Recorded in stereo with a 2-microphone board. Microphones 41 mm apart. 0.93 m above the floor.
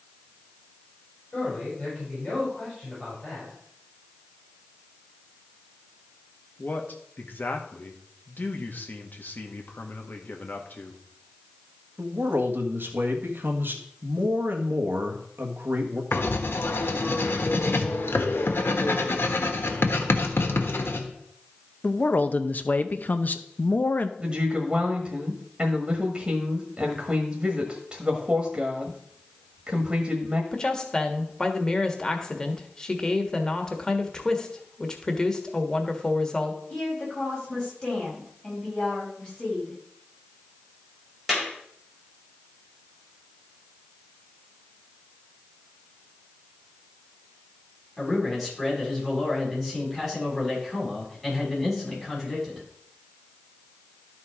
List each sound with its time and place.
1.3 s a man speaking: 25° left (ahead or behind), 5.5 m
6.6 s a man speaking: 50° left (ahead or behind), 1.4 m
12.0 s a man speaking: 60° right (ahead or behind), 1.4 m
16.1 s writing: 80° left, 1.3 m
21.8 s a man speaking: 45° left (ahead or behind), 0.7 m
24.2 s a woman speaking: 25° right (ahead or behind), 1.3 m
30.5 s a woman speaking: 20° left (ahead or behind), 1.4 m
36.7 s a woman speaking: 20° left (ahead or behind), 5 m
41.3 s a clap: centre (ahead or behind), 3.5 m
48.0 s a man speaking: 5° left (ahead or behind), 6.5 m